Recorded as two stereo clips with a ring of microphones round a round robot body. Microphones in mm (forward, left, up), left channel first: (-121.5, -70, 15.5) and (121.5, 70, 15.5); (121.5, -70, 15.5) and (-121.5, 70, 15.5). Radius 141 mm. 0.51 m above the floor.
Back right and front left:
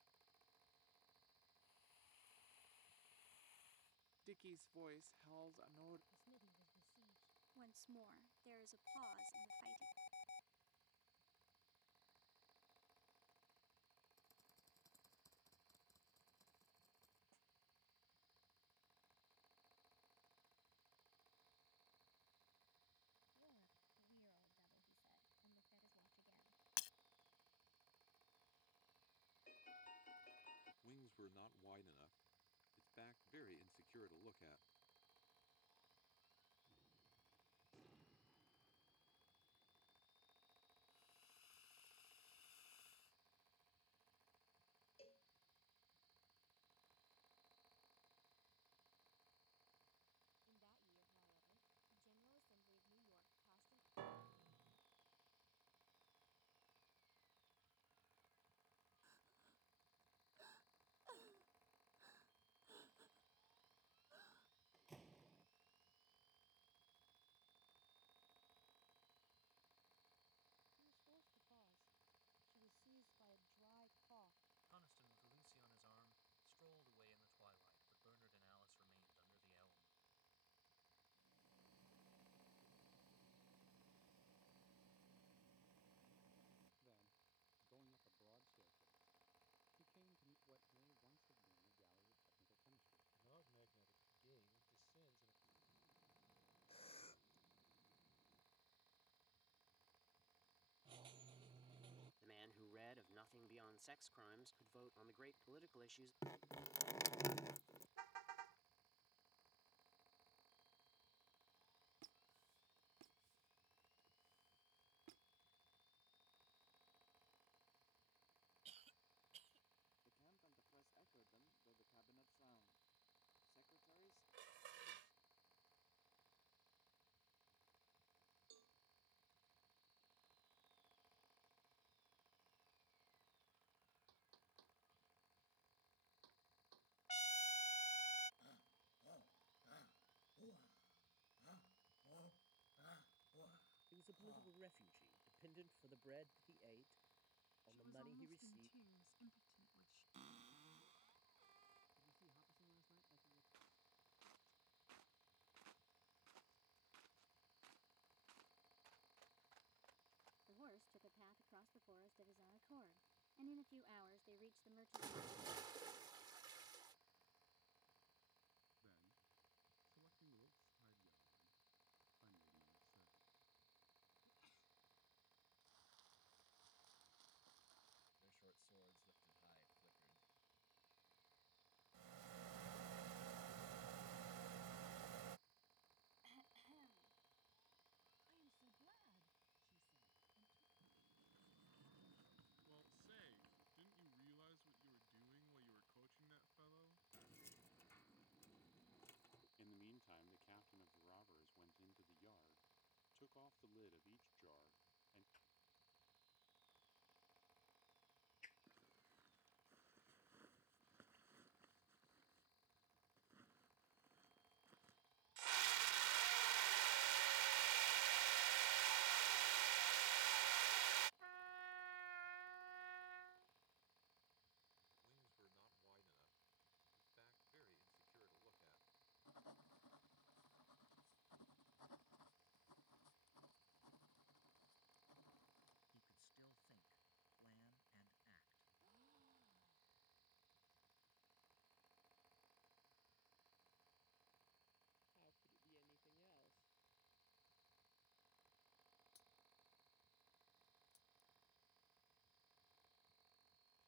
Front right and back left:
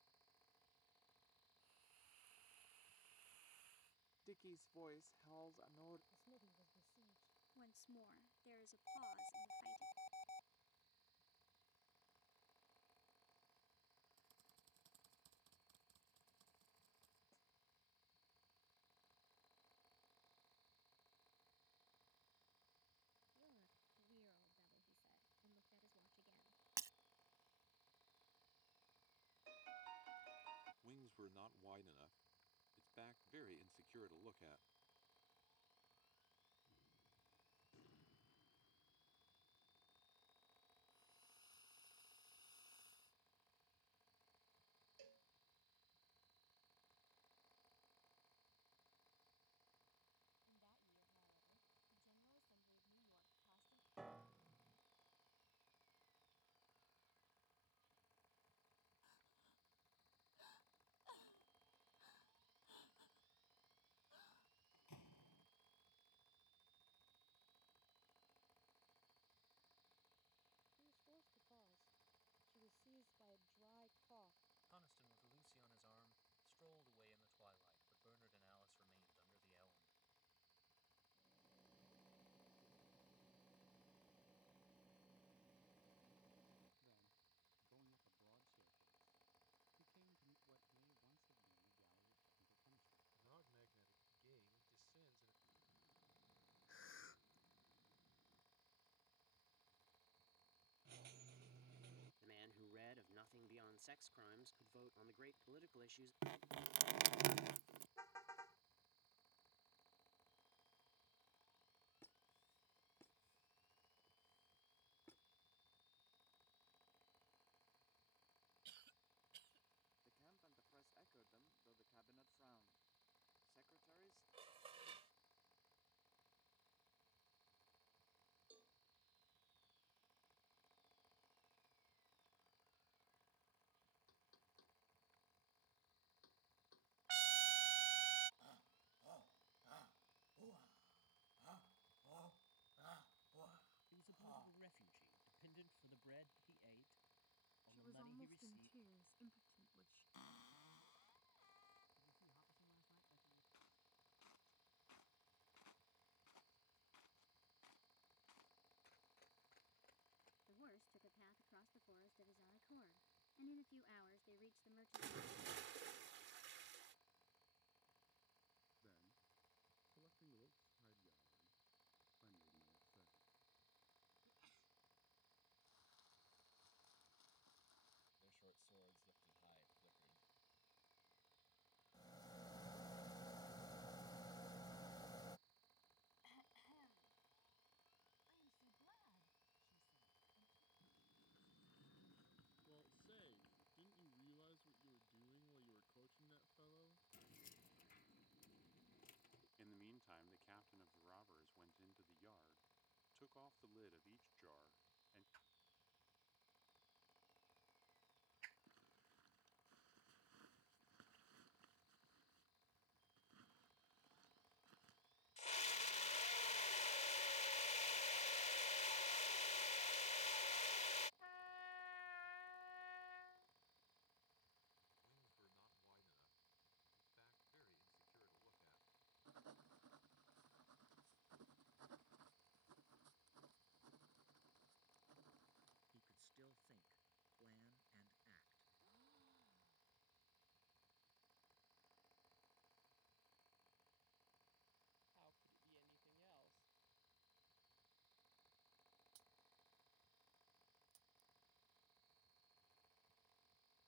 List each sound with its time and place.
1.6 s a hiss: 170° right
4.3 s a woman speaking: 40° left
6.1 s a woman speaking: 105° right
7.5 s a woman speaking: straight ahead
8.9 s an alarm: 95° right
14.2 s typing on a keyboard: 130° left
17.3 s a snare drum: 50° left
23.4 s a woman speaking: 170° right
26.8 s breaking glass: 130° right
29.5 s a piano: 145° left
30.8 s a man speaking: 170° right
36.7 s a gunshot: 60° right
40.9 s a hiss: 105° right
45.0 s a cowbell: 140° left
50.5 s a woman speaking: 5° right
54.0 s a piano: 60° left
59.0 s crying: 50° right
64.7 s a door slam: 60° right
70.8 s a woman speaking: 60° left
74.7 s a man speaking: 60° left
81.2 s a rattle: 65° left
86.8 s a man speaking: 115° left
93.2 s a man speaking: 145° left
95.4 s breathing: 80° right
100.8 s a squeak: 100° left
102.2 s a man speaking: 120° left
106.2 s dripping: 130° left
108.0 s a car horn: 50° left
112.0 s a squeak: 50° left
118.7 s a cough: 95° left
120.0 s a man speaking: 115° right
124.3 s dishes clattering: 80° left
128.5 s a cowbell: 65° left
134.1 s knocking: 15° left
137.1 s a trumpet: 140° left
138.4 s a shout: 160° left
143.9 s a man speaking: 50° right
147.7 s a woman speaking: 115° right
150.1 s a cupboard door: 40° right
152.0 s a man speaking: 35° right
153.5 s footsteps: straight ahead; by 158.5 s 5° right
158.8 s running footsteps: 25° left; by 160.4 s 35° left
160.5 s a woman speaking: 30° right
164.9 s a splash: 105° left
168.8 s a man speaking: 55° left
174.2 s a sneeze: straight behind
175.6 s crumpling: 5° left
178.2 s a man speaking: 95° right
181.9 s a rattle: 45° left
186.2 s throat clearing: 40° right
188.3 s a woman speaking: 35° right
190.8 s a sliding door: 15° left
192.7 s a man speaking: 45° left
197.1 s keys jangling: 75° right
199.6 s a man speaking: 125° right
205.3 s a whoosh: 145° left
208.7 s a zipper: 110° left
215.4 s a scream: 35° left
221.2 s a trumpet: 20° right
225.0 s a man speaking: 10° right
229.2 s writing: 170° right
235.9 s a man speaking: 155° right
238.8 s a gasp: 95° left
245.2 s a woman speaking: 150° left
249.2 s a crack: 155° left